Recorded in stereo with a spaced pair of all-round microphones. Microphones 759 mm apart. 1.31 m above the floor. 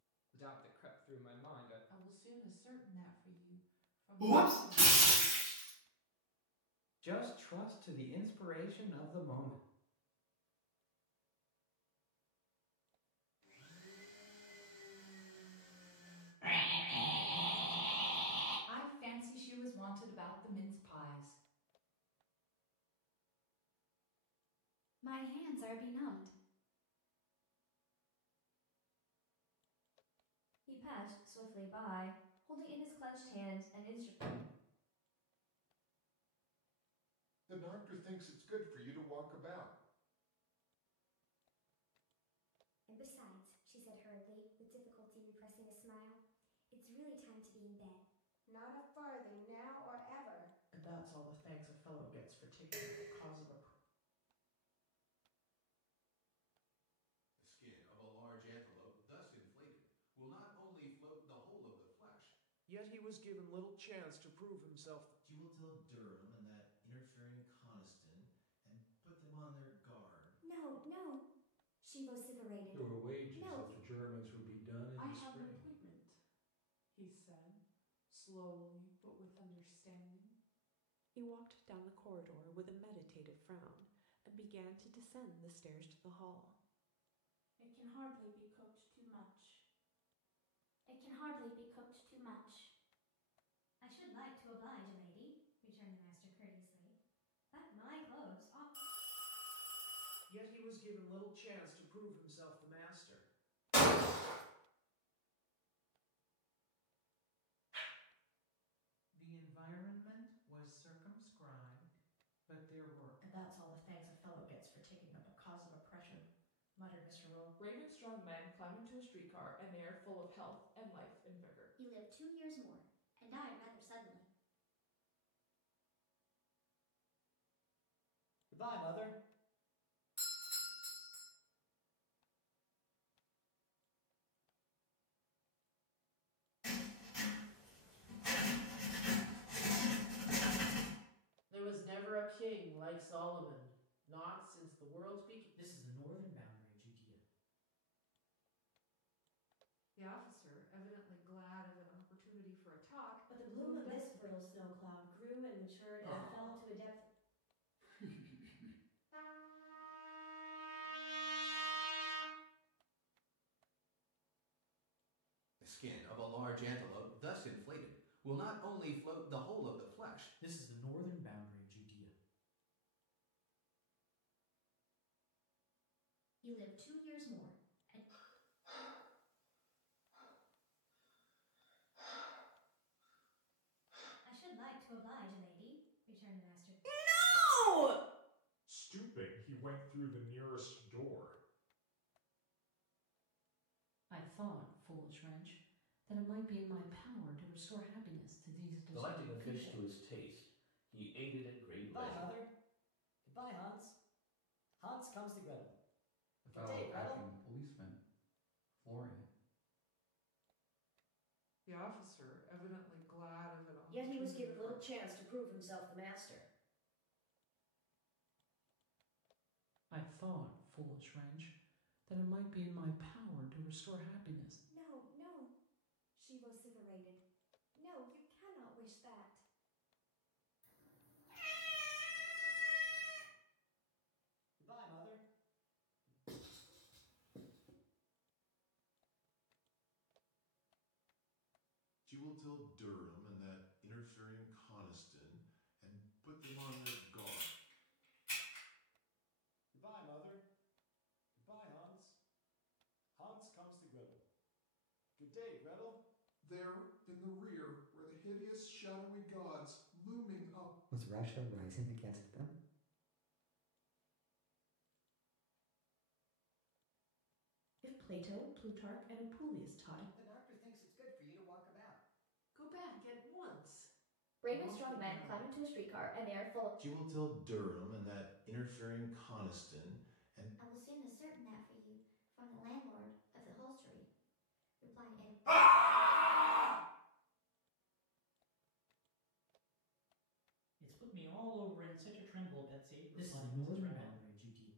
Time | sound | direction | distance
0.3 | a man speaking | 85° left | 0.8 m
1.9 | a woman speaking | 40° left (ahead or behind) | 1.2 m
4.2 | breaking glass | 40° right (ahead or behind) | 1.1 m
7.0 | a man speaking | 80° left | 0.8 m
13.4 | a blender | 45° left (ahead or behind) | 1.2 m
16.4 | a scream | 50° left (ahead or behind) | 1.6 m
18.7 | a woman speaking | 55° left (ahead or behind) | 1.0 m
25.0 | a woman speaking | 55° left (ahead or behind) | 0.7 m
30.7 | a woman speaking | 75° left (ahead or behind) | 0.9 m
34.2 | a thud | 30° right (ahead or behind) | 1.0 m
37.5 | a man speaking | 35° right (ahead or behind) | 0.9 m
42.9 | a woman speaking | 20° right (ahead or behind) | 0.6 m
48.5 | a woman speaking | 45° left (ahead or behind) | 1.0 m
50.7 | a woman speaking | 50° left (ahead or behind) | 0.7 m
52.7 | dishes clattering | 50° right (ahead or behind) | 0.6 m
57.4 | a man speaking | 45° left (ahead or behind) | 1.1 m
62.7 | a woman speaking | 80° right | 0.6 m
65.2 | a man speaking | 80° left | 1.3 m
70.4 | a woman speaking | 5° right (ahead or behind) | 0.7 m
72.7 | a man speaking | 5° left (ahead or behind) | 0.9 m
75.0 | a woman speaking | 85° left | 0.9 m
81.2 | a woman speaking | 70° right (ahead or behind) | 0.5 m
87.6 | a woman speaking | 45° right (ahead or behind) | 1.0 m
90.9 | a woman speaking | 25° right (ahead or behind) | 1.2 m
93.8 | a woman speaking | 35° left (ahead or behind) | 0.7 m
98.7 | a phone ringing | 55° left (ahead or behind) | 1.4 m
100.3 | a woman speaking | 55° left (ahead or behind) | 0.9 m
103.7 | breaking glass | 50° left (ahead or behind) | 1.1 m
107.7 | a whoosh | 15° right (ahead or behind) | 1.3 m
109.1 | a woman speaking | 60° left (ahead or behind) | 1.0 m
113.2 | a woman speaking | 80° left | 1.3 m
117.6 | a woman speaking | 10° left (ahead or behind) | 0.5 m
121.8 | a woman speaking | 20° right (ahead or behind) | 0.7 m
128.5 | a man speaking | 65° left (ahead or behind) | 0.8 m
130.2 | a doorbell | 15° left (ahead or behind) | 1.1 m
136.6 | writing | 40° left (ahead or behind) | 1.7 m
141.5 | a woman speaking | 55° right (ahead or behind) | 0.7 m
145.6 | a man speaking | 65° left (ahead or behind) | 1.4 m
150.0 | a woman speaking | 80° left | 0.8 m
153.3 | a woman speaking | 50° left (ahead or behind) | 1.2 m
156.0 | laughter | 15° right (ahead or behind) | 1.0 m
159.1 | a trumpet | 35° left (ahead or behind) | 1.1 m
165.6 | a man speaking | 45° right (ahead or behind) | 0.5 m
170.4 | a man speaking | 35° left (ahead or behind) | 0.5 m
176.4 | a woman speaking | 55° left (ahead or behind) | 1.5 m
178.1 | breathing | 50° left (ahead or behind) | 1.6 m
184.2 | a woman speaking | 35° right (ahead or behind) | 1.1 m
186.8 | a shout | 50° right (ahead or behind) | 0.6 m
188.7 | a man speaking | 80° left | 1.0 m
194.1 | a woman speaking | 35° right (ahead or behind) | 0.8 m
198.9 | a man speaking | 45° left (ahead or behind) | 0.9 m
201.9 | a man speaking | 45° left (ahead or behind) | 0.6 m
206.4 | a man speaking | 55° left (ahead or behind) | 1.4 m
211.7 | a woman speaking | 55° left (ahead or behind) | 0.7 m
213.9 | a woman speaking | 45° right (ahead or behind) | 0.8 m
219.9 | a woman speaking | 60° right (ahead or behind) | 0.7 m
224.7 | a woman speaking | 60° right (ahead or behind) | 0.6 m
230.6 | a cat meowing | 35° left (ahead or behind) | 1.5 m
234.6 | a man speaking | 20° right (ahead or behind) | 0.8 m
236.3 | writing | 5° right (ahead or behind) | 0.7 m
242.1 | a man speaking | 25° left (ahead or behind) | 0.6 m
246.4 | a camera shutter | 65° left (ahead or behind) | 1.3 m
249.7 | a man speaking | 40° left (ahead or behind) | 0.6 m
256.4 | a woman speaking | 20° left (ahead or behind) | 0.9 m
260.9 | a man speaking | 55° right (ahead or behind) | 0.6 m
267.8 | a woman speaking | 15° right (ahead or behind) | 0.6 m
270.2 | a man speaking | 55° left (ahead or behind) | 1.4 m
272.6 | a woman speaking | 20° left (ahead or behind) | 0.7 m
274.4 | a woman speaking | 50° right (ahead or behind) | 0.6 m
276.8 | a man speaking | 25° right (ahead or behind) | 1.1 m
280.6 | a woman speaking | 50° left (ahead or behind) | 1.3 m
285.5 | a scream | 50° left (ahead or behind) | 0.9 m
290.8 | a man speaking | 25° right (ahead or behind) | 1.0 m
293.1 | a man speaking | 50° left (ahead or behind) | 1.7 m